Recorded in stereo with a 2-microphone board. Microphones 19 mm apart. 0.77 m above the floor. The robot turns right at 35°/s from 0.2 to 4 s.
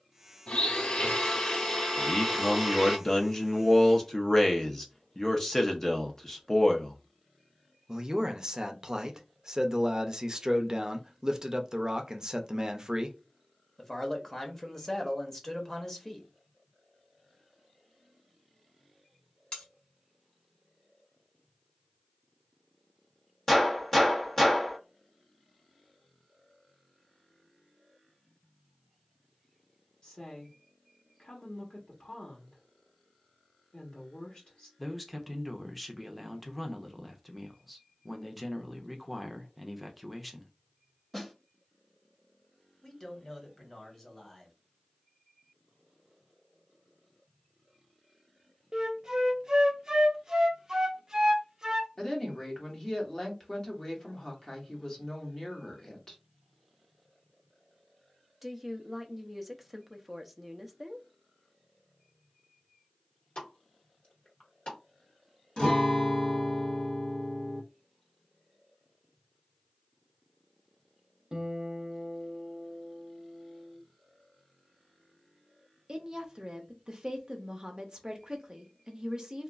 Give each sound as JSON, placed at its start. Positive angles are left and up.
{"t": 0.5, "sound": "a blender", "azimuth_deg": 100, "distance_m": 0.7}
{"t": 2.0, "sound": "a man speaking", "azimuth_deg": 75, "distance_m": 0.6}
{"t": 7.9, "sound": "a man speaking", "side_deg": -35, "distance_m": 0.5}
{"t": 13.8, "sound": "a man speaking", "side_deg": 20, "distance_m": 0.9}
{"t": 19.5, "sound": "cutlery clinking", "side_deg": 60, "distance_m": 0.8}
{"t": 23.5, "sound": "a gunshot", "side_deg": 20, "distance_m": 1.2}
{"t": 30.0, "sound": "a woman speaking", "side_deg": 60, "distance_m": 1.0}
{"t": 34.8, "sound": "a man speaking", "side_deg": 0, "distance_m": 0.5}
{"t": 41.1, "sound": "a snare drum", "side_deg": 10, "distance_m": 0.7}
{"t": 42.8, "sound": "a man speaking", "side_deg": 20, "distance_m": 1.3}
{"t": 48.7, "sound": "a flute", "side_deg": -35, "distance_m": 0.5}
{"t": 52.0, "sound": "a woman speaking", "side_deg": 20, "distance_m": 1.2}
{"t": 58.4, "sound": "a woman speaking", "side_deg": -10, "distance_m": 0.5}
{"t": 63.4, "sound": "a pop", "side_deg": 55, "distance_m": 1.1}
{"t": 65.6, "sound": "a guitar", "side_deg": 35, "distance_m": 1.2}
{"t": 71.3, "sound": "a guitar", "side_deg": -35, "distance_m": 0.6}
{"t": 75.9, "sound": "a woman speaking", "side_deg": -45, "distance_m": 0.6}